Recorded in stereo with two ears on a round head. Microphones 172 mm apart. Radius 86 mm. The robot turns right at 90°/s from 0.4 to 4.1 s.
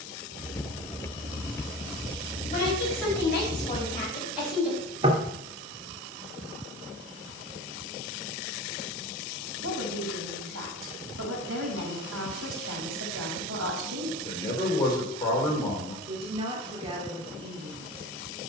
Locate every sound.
2.5 s a woman speaking: 35° left, 5 m; by 4.9 s 175° left, 5 m
5.0 s knocking: 30° right (ahead or behind), 1.9 m
9.6 s a woman speaking: 80° right, 4.5 m
14.2 s a man speaking: 20° left (ahead or behind), 3 m
16.1 s a woman speaking: 30° right (ahead or behind), 2 m